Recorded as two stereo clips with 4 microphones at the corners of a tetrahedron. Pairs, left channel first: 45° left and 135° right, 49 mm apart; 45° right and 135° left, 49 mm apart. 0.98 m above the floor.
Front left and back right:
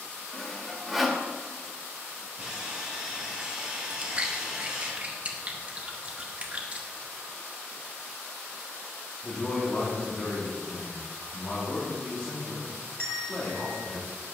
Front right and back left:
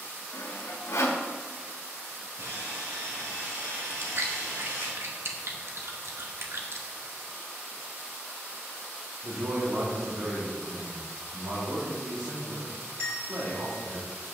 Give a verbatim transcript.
The joy of life is very good. My word is simple. Play off.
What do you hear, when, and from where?
0.3 s sawing: 45° right, 1.3 m
2.4 s sawing: 145° left, 3.5 m
3.9 s chewing: 160° left, 1.1 m
9.2 s a man speaking: 115° left, 2.5 m
13.0 s a bell: 100° left, 2.5 m